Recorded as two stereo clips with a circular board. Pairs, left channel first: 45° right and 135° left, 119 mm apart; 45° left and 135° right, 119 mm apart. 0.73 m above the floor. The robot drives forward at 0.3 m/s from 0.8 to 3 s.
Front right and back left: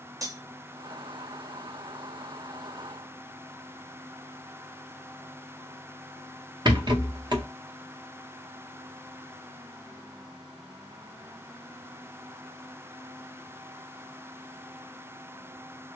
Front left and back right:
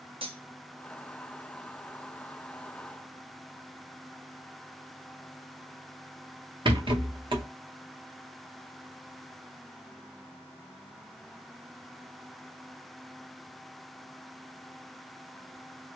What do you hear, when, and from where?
0.2 s cutlery clinking: 165° right, 0.6 m
6.7 s a rattle: straight behind, 0.6 m